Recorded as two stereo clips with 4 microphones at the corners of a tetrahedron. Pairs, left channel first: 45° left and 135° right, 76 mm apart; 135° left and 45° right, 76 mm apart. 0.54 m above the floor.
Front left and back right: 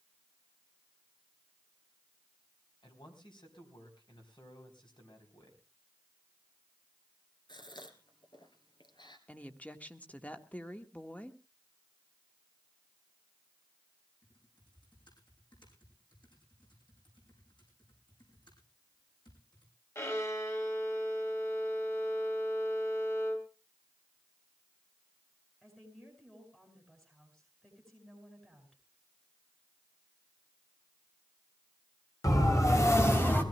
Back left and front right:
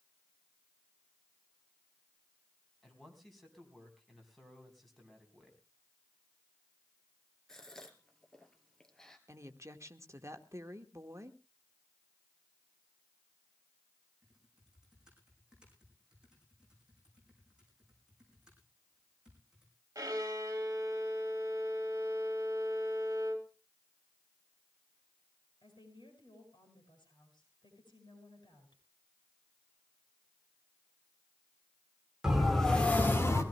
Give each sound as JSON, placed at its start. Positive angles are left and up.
{"t": 2.8, "sound": "a man speaking", "azimuth_deg": 45, "distance_m": 4.0}
{"t": 7.5, "sound": "a gasp", "azimuth_deg": 50, "distance_m": 1.9}
{"t": 9.3, "sound": "a woman speaking", "azimuth_deg": -20, "distance_m": 1.2}
{"t": 14.2, "sound": "typing on a keyboard", "azimuth_deg": 35, "distance_m": 6.0}
{"t": 19.9, "sound": "a violin", "azimuth_deg": -5, "distance_m": 2.5}
{"t": 25.6, "sound": "a woman speaking", "azimuth_deg": 125, "distance_m": 7.0}
{"t": 32.2, "sound": "a siren", "azimuth_deg": 35, "distance_m": 2.0}